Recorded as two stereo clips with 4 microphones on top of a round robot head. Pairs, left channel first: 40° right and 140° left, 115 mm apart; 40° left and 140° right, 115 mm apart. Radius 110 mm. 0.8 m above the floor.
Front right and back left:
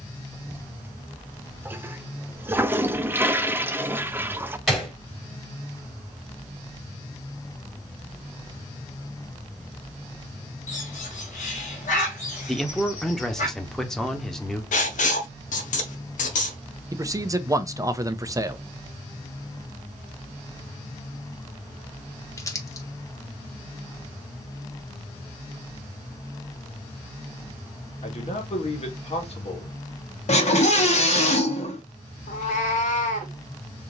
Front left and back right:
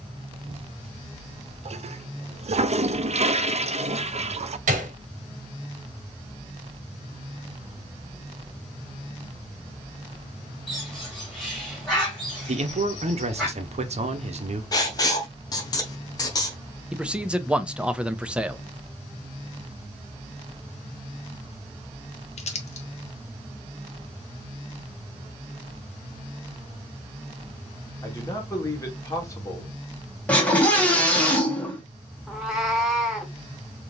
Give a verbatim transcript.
The Emperor undresses and puts on his new clothes. He proceeds at once to offer them for sale. I do not believe it possible.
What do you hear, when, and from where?
0.3 s a toilet flushing: 150° right, 0.5 m
4.7 s a gunshot: 125° right, 1.2 m
10.7 s a bird: 50° right, 1.9 m
12.5 s a man speaking: 125° right, 0.9 m
14.7 s writing: 20° right, 0.6 m
16.9 s a man speaking: 145° left, 0.6 m
22.4 s crumpling: 25° left, 1.2 m
28.0 s a man speaking: 20° right, 1.6 m
30.3 s a scream: 40° right, 1.7 m
32.3 s a cat meowing: 55° right, 0.8 m